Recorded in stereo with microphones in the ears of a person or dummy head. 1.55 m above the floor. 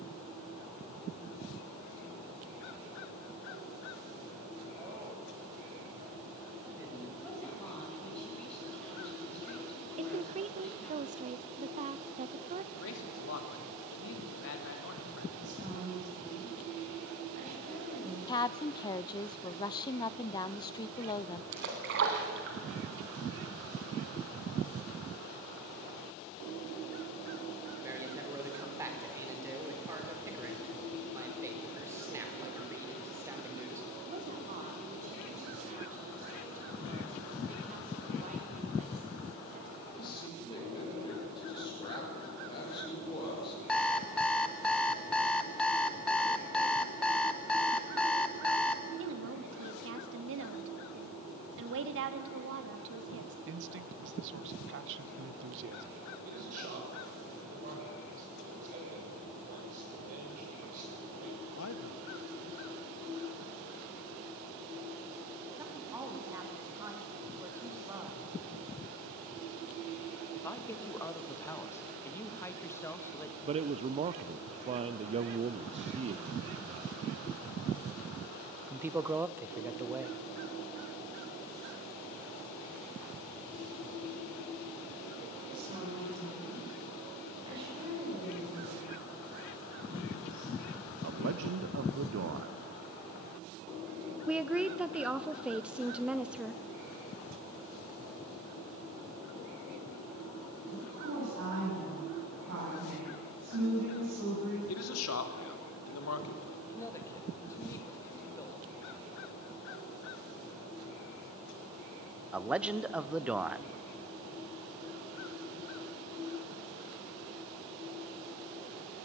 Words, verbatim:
It concretely illustrates the fact that the first cabs and carriages were rushing up and down the street below them. Meredith never really come back to Annandale with Carter Pickering. My favour snapped like a reed into Astounding News. Simply admitted to scrap, as he was. Waded out into the water up to his hips. Instinct is the source of passion and enthusiasm. It is a shock. The Barnett's detective wants avenge case of rape. I don't. Something always happens constantly where he's love. If I get you out of the palace, can you hide yourself so that... But it was remarkable to find a young woman seeing him like that. When people grow up, they forget the way. Legend of the Dawn. We agreed that the awful fate seemed to menace her. It is a shop now in the marketplace. Another kid to meet with King Philip. A Legend of the Dawn.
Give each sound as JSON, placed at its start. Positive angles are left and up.
{"t": 4.8, "sound": "a woman speaking", "side_deg": -20, "distance_m": 7.5}
{"t": 7.2, "sound": "a woman speaking", "side_deg": 10, "distance_m": 9.5}
{"t": 10.0, "sound": "a woman speaking", "side_deg": -35, "distance_m": 0.7}
{"t": 12.7, "sound": "a man speaking", "side_deg": 70, "distance_m": 3.5}
{"t": 15.4, "sound": "a woman speaking", "side_deg": -40, "distance_m": 9.0}
{"t": 18.3, "sound": "a woman speaking", "side_deg": 20, "distance_m": 0.9}
{"t": 21.5, "sound": "a splash", "side_deg": -50, "distance_m": 2.0}
{"t": 27.8, "sound": "a man speaking", "side_deg": -15, "distance_m": 4.5}
{"t": 34.0, "sound": "a woman speaking", "side_deg": -40, "distance_m": 4.5}
{"t": 39.8, "sound": "a man speaking", "side_deg": 25, "distance_m": 5.0}
{"t": 43.7, "sound": "an alarm clock", "side_deg": 5, "distance_m": 1.3}
{"t": 49.0, "sound": "a woman speaking", "side_deg": -65, "distance_m": 2.0}
{"t": 53.5, "sound": "a man speaking", "side_deg": -60, "distance_m": 1.0}
{"t": 56.2, "sound": "a man speaking", "side_deg": -40, "distance_m": 8.5}
{"t": 61.5, "sound": "a man speaking", "side_deg": 70, "distance_m": 0.7}
{"t": 65.5, "sound": "a woman speaking", "side_deg": -15, "distance_m": 3.5}
{"t": 70.3, "sound": "a woman speaking", "side_deg": 15, "distance_m": 1.9}
{"t": 73.5, "sound": "a man speaking", "side_deg": -35, "distance_m": 0.6}
{"t": 78.7, "sound": "a man speaking", "side_deg": -10, "distance_m": 0.9}
{"t": 85.5, "sound": "a woman speaking", "side_deg": -25, "distance_m": 8.0}
{"t": 91.0, "sound": "a man speaking", "side_deg": -60, "distance_m": 1.0}
{"t": 94.3, "sound": "a woman speaking", "side_deg": -5, "distance_m": 0.6}
{"t": 100.7, "sound": "a woman speaking", "side_deg": -65, "distance_m": 9.5}
{"t": 104.7, "sound": "a man speaking", "side_deg": 80, "distance_m": 2.5}
{"t": 106.7, "sound": "a man speaking", "side_deg": 15, "distance_m": 3.0}
{"t": 112.3, "sound": "a man speaking", "side_deg": -10, "distance_m": 0.9}